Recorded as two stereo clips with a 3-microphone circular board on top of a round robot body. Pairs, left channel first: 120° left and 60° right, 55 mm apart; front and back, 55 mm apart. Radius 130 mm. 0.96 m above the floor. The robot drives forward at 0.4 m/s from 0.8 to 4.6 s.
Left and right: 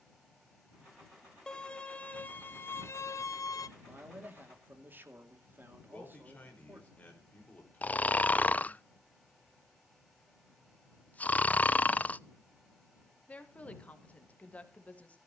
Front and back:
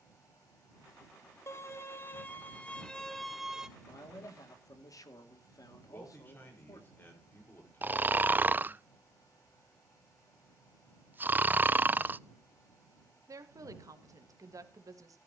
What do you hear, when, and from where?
1.5 s a violin: 45° left, 1.0 m; by 3.7 s 100° left, 0.7 m
3.8 s a man speaking: 5° right, 2.5 m
5.8 s a man speaking: 55° left, 4.5 m
7.8 s snoring: 160° left, 0.5 m
13.3 s a woman speaking: 175° right, 1.9 m